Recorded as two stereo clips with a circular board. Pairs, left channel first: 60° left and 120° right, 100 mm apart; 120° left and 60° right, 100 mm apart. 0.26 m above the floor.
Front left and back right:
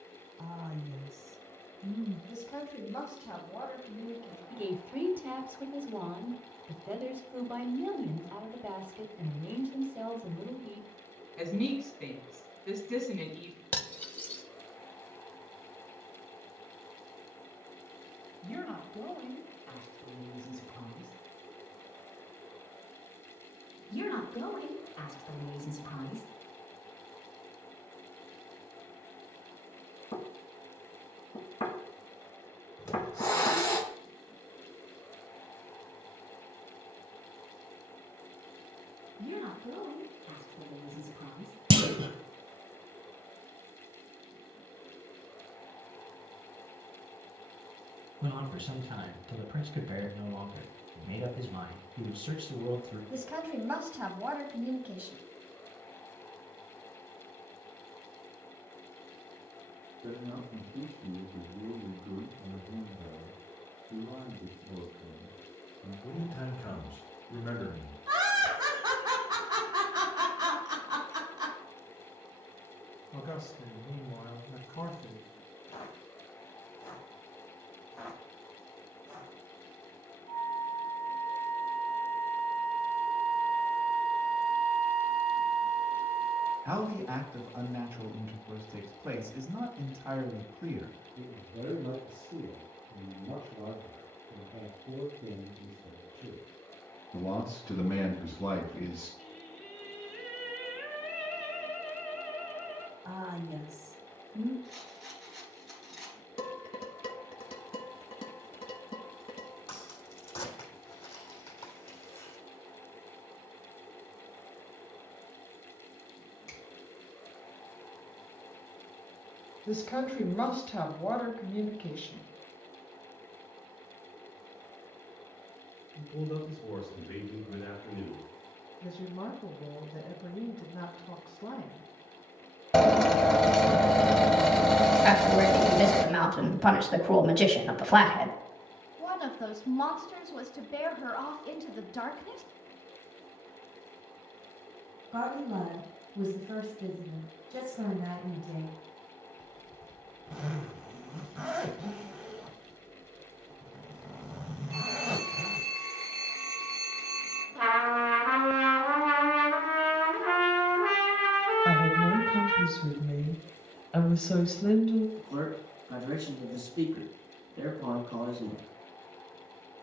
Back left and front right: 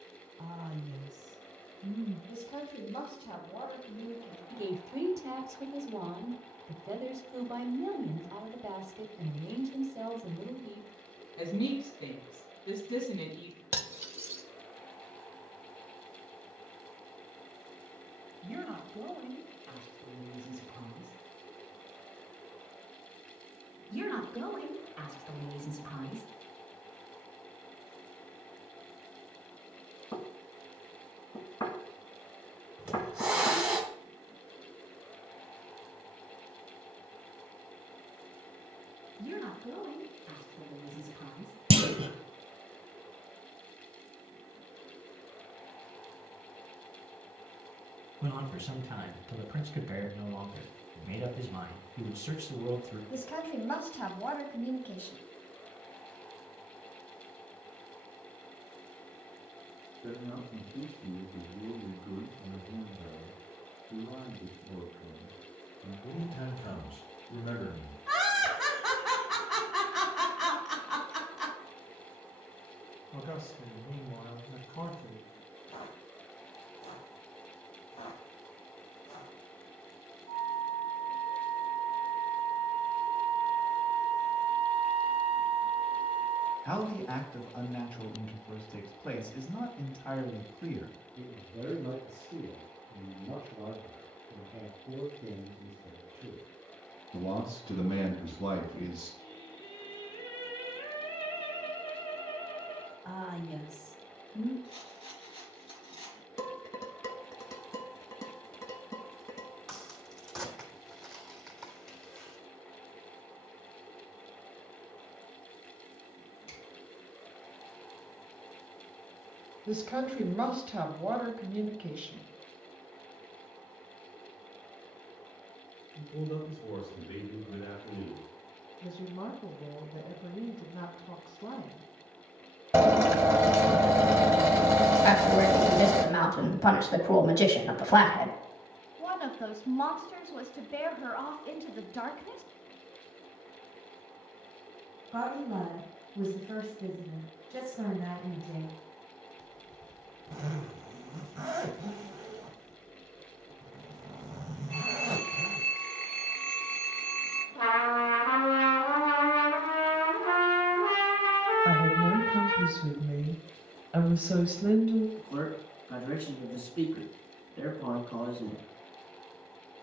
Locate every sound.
0.4 s a woman speaking: 80° right, 1.3 m
2.3 s a woman speaking: 115° left, 3.5 m
4.5 s a woman speaking: 70° right, 1.0 m
11.4 s a woman speaking: 145° left, 2.5 m
13.7 s cutlery clinking: 5° right, 0.6 m
18.4 s a woman speaking: straight ahead, 1.6 m
23.9 s a woman speaking: 35° left, 2.5 m
30.1 s knocking: 70° left, 1.6 m
32.8 s a hiss: 15° left, 1.5 m
39.2 s a woman speaking: 130° right, 3 m
41.7 s a clunk: 90° right, 0.9 m
48.2 s a man speaking: 120° right, 1.7 m
53.1 s a woman speaking: straight behind, 1.4 m
60.0 s a man speaking: 155° right, 3 m
66.0 s a man speaking: 125° left, 3.5 m
68.1 s laughter: 150° right, 2.5 m
73.1 s a man speaking: 85° left, 1.9 m
75.7 s footsteps: 85° left, 2 m; by 79.3 s 170° left, 3 m
80.3 s a flute: 85° left, 3 m
86.7 s a man speaking: 170° right, 1.7 m
91.2 s a man speaking: 120° right, 2.5 m
97.1 s a man speaking: 105° left, 2 m
99.2 s singing: 145° left, 1.8 m
103.0 s a woman speaking: 160° right, 1.7 m
104.6 s a rattle: 150° left, 3 m
106.4 s dishes clattering: 65° left, 1.1 m
109.7 s a crack: 30° left, 2.5 m
116.5 s a finger snap: 110° left, 3 m
119.7 s a woman speaking: 5° left, 1.4 m
126.0 s a man speaking: 90° left, 4 m
128.8 s a woman speaking: 85° left, 2 m
132.7 s a drill: 20° right, 1.6 m
135.0 s a woman speaking: 145° left, 1.7 m
139.0 s a woman speaking: 70° left, 1.1 m
145.1 s a woman speaking: 120° right, 1.7 m
149.4 s a zipper: 45° right, 1.1 m
154.7 s a phone ringing: 165° right, 1.2 m
157.6 s a trumpet: 155° left, 3.5 m
161.7 s a woman speaking: 10° right, 1.4 m
165.2 s a man speaking: 170° right, 3 m